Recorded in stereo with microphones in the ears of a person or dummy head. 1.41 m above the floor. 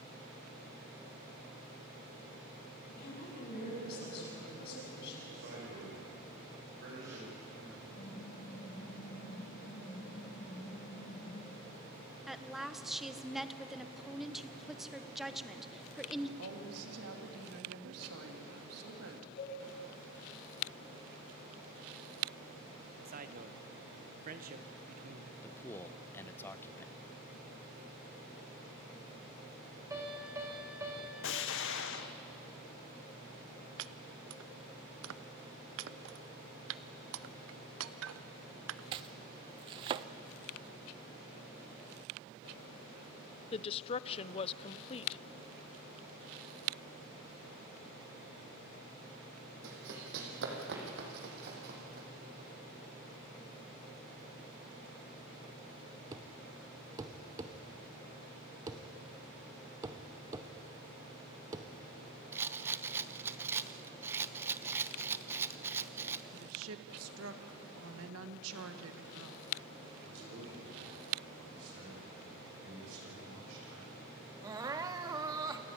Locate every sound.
3.0 s a woman speaking: 60° left (ahead or behind), 9.5 m
5.3 s a man speaking: 65° right (ahead or behind), 5.5 m
7.9 s typing on a keyboard: 45° left (ahead or behind), 7 m
12.3 s a woman speaking: centre (ahead or behind), 1.0 m
16.4 s a woman speaking: 90° right, 2.5 m
19.4 s a cowbell: 40° left (ahead or behind), 9.5 m
23.1 s a man speaking: 45° right (ahead or behind), 1.2 m
25.4 s a man speaking: 15° left (ahead or behind), 0.7 m
29.9 s a piano: 15° right (ahead or behind), 4 m
31.2 s an explosion: 65° left (ahead or behind), 1.0 m
33.8 s chopping: 75° right (ahead or behind), 0.6 m
38.9 s chopping: 30° right (ahead or behind), 0.5 m
43.5 s a woman speaking: 30° left (ahead or behind), 0.5 m
49.6 s running footsteps: 70° right (ahead or behind), 4 m; by 52.5 s 45° right (ahead or behind), 4.5 m
56.1 s a thud: 15° right (ahead or behind), 0.8 m
62.3 s a rattle: 15° right (ahead or behind), 0.5 m
66.3 s a woman speaking: 80° right, 1.7 m
70.0 s a man speaking: 80° right, 7 m
74.4 s crying: 20° right (ahead or behind), 1.0 m